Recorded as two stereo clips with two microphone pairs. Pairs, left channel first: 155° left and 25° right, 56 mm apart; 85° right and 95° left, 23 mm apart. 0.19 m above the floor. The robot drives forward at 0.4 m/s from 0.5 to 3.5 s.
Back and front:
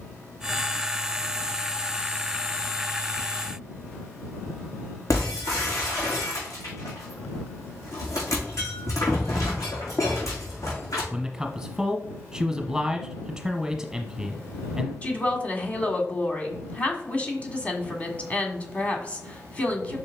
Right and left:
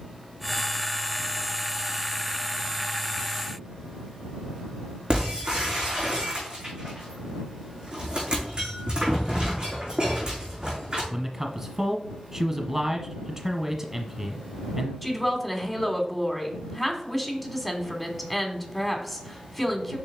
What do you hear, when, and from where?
5.1 s breaking glass: 140° left, 4.5 m
11.1 s a man speaking: 45° left, 1.2 m
15.0 s a woman speaking: 170° right, 1.6 m